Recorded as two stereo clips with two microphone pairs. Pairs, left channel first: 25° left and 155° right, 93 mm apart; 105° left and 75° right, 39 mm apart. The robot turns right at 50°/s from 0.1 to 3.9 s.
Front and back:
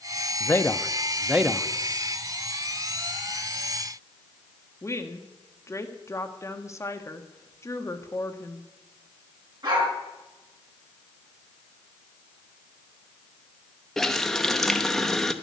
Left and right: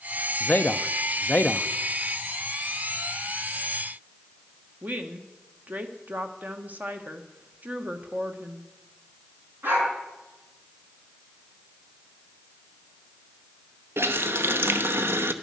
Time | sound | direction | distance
0.4 | a man speaking | 75° left | 0.6 m
4.8 | a woman speaking | 30° right | 1.4 m
9.6 | a dog barking | 110° right | 5 m
14.0 | a running tap | 60° right | 0.9 m